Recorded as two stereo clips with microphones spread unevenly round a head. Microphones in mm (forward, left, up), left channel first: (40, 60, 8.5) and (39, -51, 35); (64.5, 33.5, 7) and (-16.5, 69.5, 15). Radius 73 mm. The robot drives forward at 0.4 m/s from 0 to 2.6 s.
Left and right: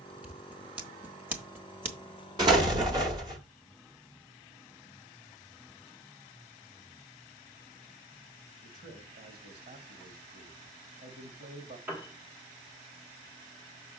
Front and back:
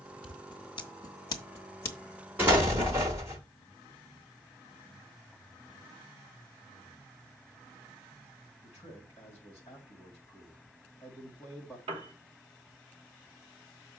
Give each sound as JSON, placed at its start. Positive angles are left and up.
{"t": 0.2, "sound": "scissors", "azimuth_deg": -30, "distance_m": 1.2}
{"t": 2.4, "sound": "an explosion", "azimuth_deg": -135, "distance_m": 1.0}
{"t": 8.6, "sound": "a man speaking", "azimuth_deg": -90, "distance_m": 2.5}
{"t": 11.9, "sound": "a piano", "azimuth_deg": -170, "distance_m": 1.3}